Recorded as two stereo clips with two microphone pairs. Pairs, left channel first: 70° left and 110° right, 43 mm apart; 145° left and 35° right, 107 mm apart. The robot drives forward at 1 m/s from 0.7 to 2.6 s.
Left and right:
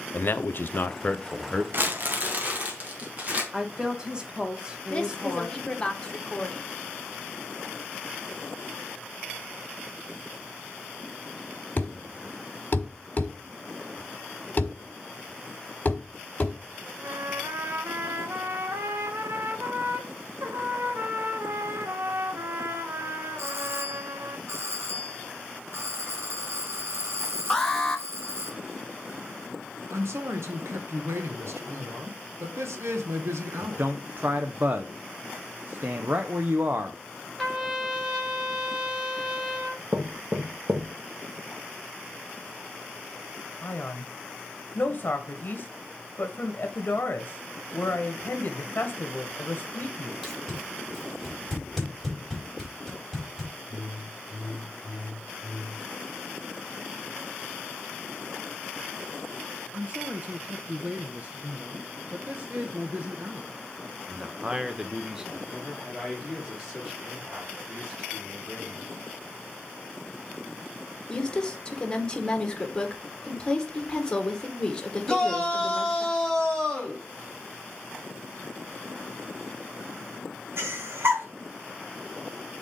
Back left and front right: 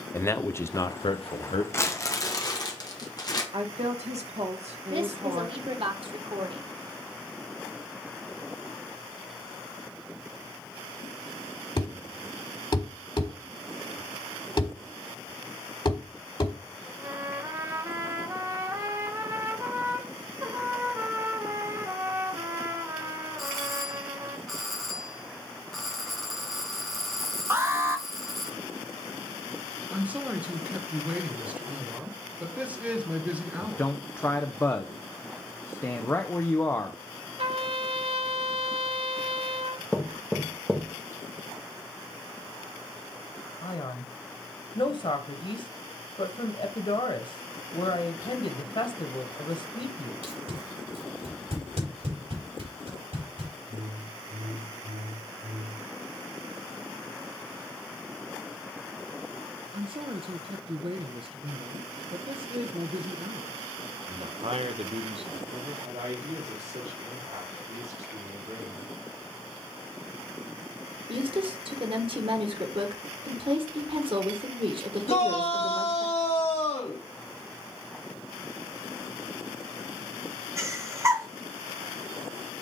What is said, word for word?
and that which is not hurtful hurt. I felt his pulse. This is a paperback recording. I'm sorry to have kept you waiting, Mister Umar, but this is my busy hour. Don't try to buzz. Stand right where you are. Ion. No, Socrates, but from Epidaurus, where I attended the festival of Asclepius. I'm sorry to have kept you waiting, Mister Umar, but this is my busy hour. And the higher the duties and ideas of social impact used to be engaged. Eustace took an empty manuscript book and placed a pencil within reach of the figures of the left.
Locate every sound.
0.1 s a man speaking: 85° left, 0.6 m; by 1.6 s 150° left, 1.1 m
1.7 s crumpling: 150° right, 1.1 m; by 3.4 s 165° right, 1.9 m
3.5 s a woman speaking: 40° right, 1.4 m
4.9 s a woman speaking: straight ahead, 1.4 m
11.8 s a thud: 115° left, 1.5 m
17.0 s a trumpet: 100° right, 0.9 m
23.4 s a doorbell: 130° right, 1.4 m
27.5 s an alarm: 5° left, 0.9 m
29.9 s a man speaking: 115° right, 1.4 m
33.6 s a man speaking: 150° right, 0.6 m
37.4 s a trumpet: 25° right, 4.5 m
39.9 s knocking: 120° right, 1.2 m
43.6 s a man speaking: 110° left, 1.2 m
50.2 s tape being pulled: 20° right, 4.5 m
53.7 s a whoosh: 10° right, 1.6 m
59.7 s a man speaking: 65° right, 0.7 m
64.1 s a man speaking: 40° right, 0.8 m
65.5 s a man speaking: 35° right, 3 m
71.1 s a woman speaking: straight ahead, 1.4 m
75.1 s a shout: 150° left, 3.5 m
80.6 s breathing: 95° right, 2.5 m